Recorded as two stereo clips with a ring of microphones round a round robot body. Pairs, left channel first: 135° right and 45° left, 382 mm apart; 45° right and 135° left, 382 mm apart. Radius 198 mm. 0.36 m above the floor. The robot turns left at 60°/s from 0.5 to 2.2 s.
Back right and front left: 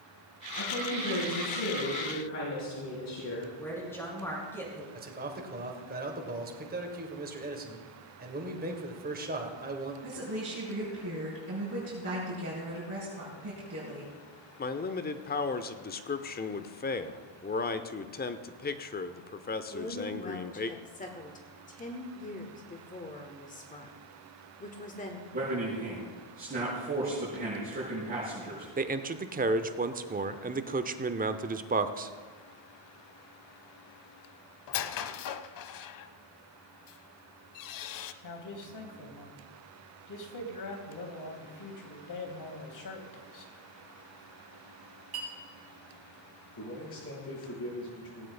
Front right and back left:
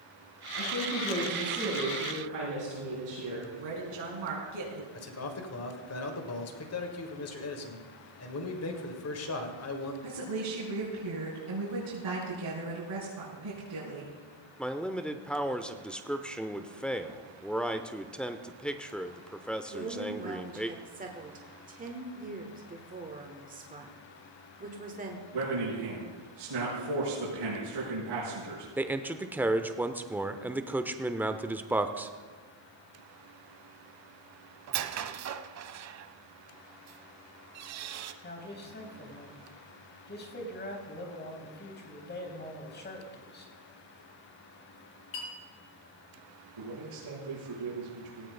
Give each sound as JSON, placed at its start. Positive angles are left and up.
{"t": 0.6, "sound": "a woman speaking", "azimuth_deg": -85, "distance_m": 6.0}
{"t": 3.6, "sound": "a man speaking", "azimuth_deg": 140, "distance_m": 5.0}
{"t": 4.9, "sound": "a man speaking", "azimuth_deg": -15, "distance_m": 2.0}
{"t": 10.0, "sound": "a woman speaking", "azimuth_deg": 105, "distance_m": 4.5}
{"t": 14.6, "sound": "a man speaking", "azimuth_deg": -130, "distance_m": 0.8}
{"t": 19.7, "sound": "a woman speaking", "azimuth_deg": 180, "distance_m": 1.4}
{"t": 25.3, "sound": "a man speaking", "azimuth_deg": 110, "distance_m": 5.5}
{"t": 28.8, "sound": "a man speaking", "azimuth_deg": 55, "distance_m": 0.8}
{"t": 34.7, "sound": "a squeak", "azimuth_deg": -175, "distance_m": 0.7}
{"t": 38.2, "sound": "a man speaking", "azimuth_deg": -105, "distance_m": 3.0}
{"t": 45.1, "sound": "a clink", "azimuth_deg": -10, "distance_m": 5.0}
{"t": 46.6, "sound": "a man speaking", "azimuth_deg": 170, "distance_m": 7.5}